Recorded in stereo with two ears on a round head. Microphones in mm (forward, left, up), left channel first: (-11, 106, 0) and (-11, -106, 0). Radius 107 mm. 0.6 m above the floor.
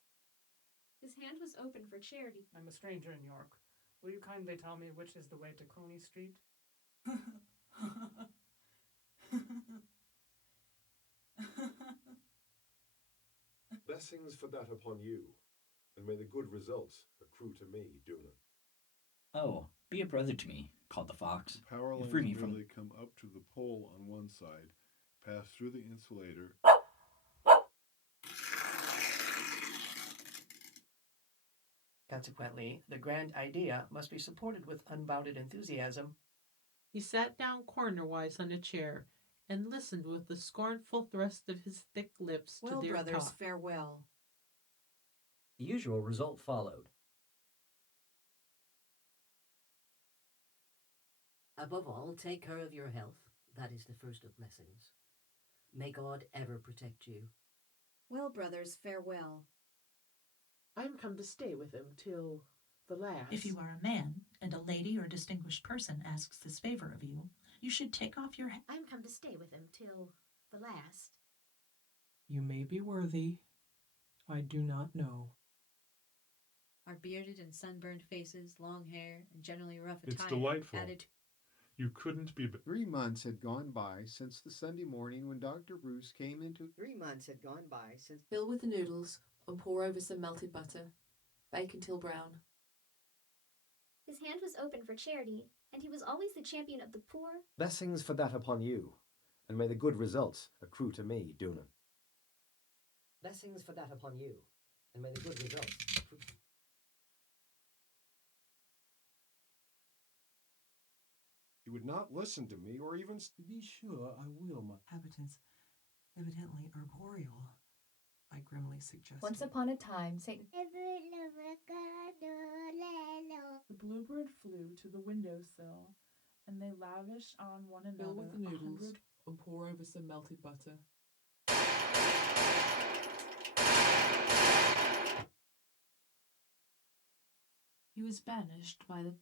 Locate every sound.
1.0 s a woman speaking: 50° left (ahead or behind), 1.5 m; by 2.4 s 35° left (ahead or behind), 1.5 m
2.5 s a woman speaking: 35° right (ahead or behind), 1.7 m
7.0 s laughter: 35° right (ahead or behind), 1.7 m
13.9 s a man speaking: 25° left (ahead or behind), 1.4 m
19.3 s a man speaking: 30° left (ahead or behind), 1.0 m
21.5 s a man speaking: 35° left (ahead or behind), 0.6 m
26.6 s a dog barking: 35° right (ahead or behind), 1.0 m
28.2 s tearing paper: 50° left (ahead or behind), 1.8 m
32.1 s a man speaking: 25° right (ahead or behind), 1.3 m
36.9 s a woman speaking: 45° right (ahead or behind), 1.0 m
42.6 s a woman speaking: 35° right (ahead or behind), 1.6 m
45.6 s a man speaking: 5° left (ahead or behind), 1.3 m
51.6 s a man speaking: 10° right (ahead or behind), 1.3 m
58.1 s a woman speaking: 35° right (ahead or behind), 0.9 m
60.8 s a woman speaking: 5° right (ahead or behind), 1.2 m
63.3 s a woman speaking: 55° left (ahead or behind), 1.5 m
68.7 s a woman speaking: 65° right (ahead or behind), 1.2 m
72.3 s a woman speaking: 25° right (ahead or behind), 0.7 m
76.9 s a woman speaking: 35° left (ahead or behind), 1.2 m
80.1 s a man speaking: 5° right (ahead or behind), 1.1 m
82.7 s a man speaking: 20° left (ahead or behind), 0.6 m
86.8 s a man speaking: 35° right (ahead or behind), 1.2 m
88.3 s a woman speaking: 20° right (ahead or behind), 1.5 m
94.1 s a woman speaking: 55° right (ahead or behind), 1.7 m
97.6 s a man speaking: 20° left (ahead or behind), 0.6 m
103.2 s a man speaking: 20° right (ahead or behind), 1.3 m
105.2 s scissors: 55° right (ahead or behind), 0.8 m
111.7 s a man speaking: 30° right (ahead or behind), 0.7 m
113.4 s a man speaking: 25° right (ahead or behind), 0.8 m
114.9 s a woman speaking: 65° left (ahead or behind), 1.5 m
119.2 s a woman speaking: 10° left (ahead or behind), 1.2 m
120.5 s singing: 35° right (ahead or behind), 0.7 m
123.7 s a woman speaking: 55° right (ahead or behind), 1.6 m
128.0 s a woman speaking: 30° right (ahead or behind), 1.3 m
131.5 s a gunshot: 40° right (ahead or behind), 1.8 m
138.0 s a woman speaking: 25° left (ahead or behind), 1.2 m